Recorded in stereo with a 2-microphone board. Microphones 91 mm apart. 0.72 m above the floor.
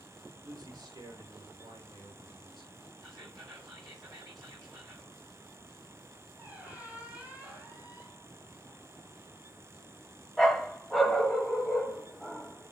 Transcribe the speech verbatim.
Lucy stared into the widely open eyes.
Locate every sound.
0.4 s a man speaking: 45° right (ahead or behind), 1.4 m; by 2.7 s 60° right (ahead or behind), 3.5 m
3.0 s whispering: 45° right (ahead or behind), 1.3 m
6.4 s a squeak: 15° right (ahead or behind), 2 m
10.4 s a dog barking: centre (ahead or behind), 0.9 m